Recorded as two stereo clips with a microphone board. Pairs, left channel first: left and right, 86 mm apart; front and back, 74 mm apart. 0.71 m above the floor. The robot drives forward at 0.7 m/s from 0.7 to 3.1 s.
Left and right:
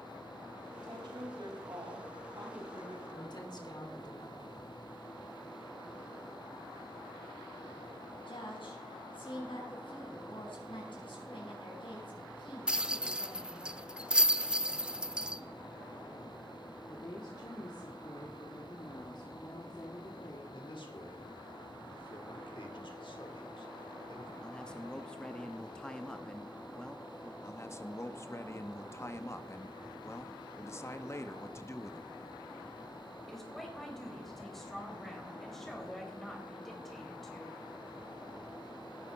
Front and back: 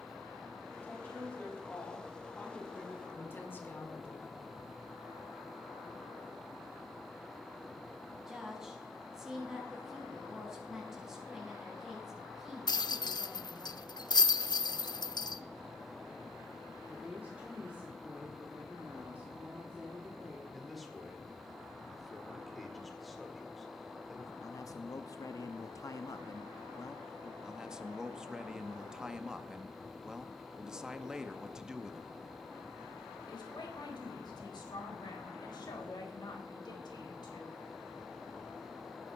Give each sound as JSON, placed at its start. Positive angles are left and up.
{"t": 0.8, "sound": "a woman speaking", "azimuth_deg": -60, "distance_m": 6.5}
{"t": 3.1, "sound": "a man speaking", "azimuth_deg": 60, "distance_m": 2.0}
{"t": 8.3, "sound": "a woman speaking", "azimuth_deg": 95, "distance_m": 5.0}
{"t": 12.7, "sound": "a rattle", "azimuth_deg": -10, "distance_m": 0.5}
{"t": 16.9, "sound": "a woman speaking", "azimuth_deg": 115, "distance_m": 1.3}
{"t": 20.5, "sound": "a man speaking", "azimuth_deg": 90, "distance_m": 2.0}
{"t": 24.4, "sound": "a man speaking", "azimuth_deg": 10, "distance_m": 0.6}
{"t": 27.4, "sound": "a man speaking", "azimuth_deg": 105, "distance_m": 0.8}
{"t": 33.3, "sound": "a woman speaking", "azimuth_deg": 5, "distance_m": 4.0}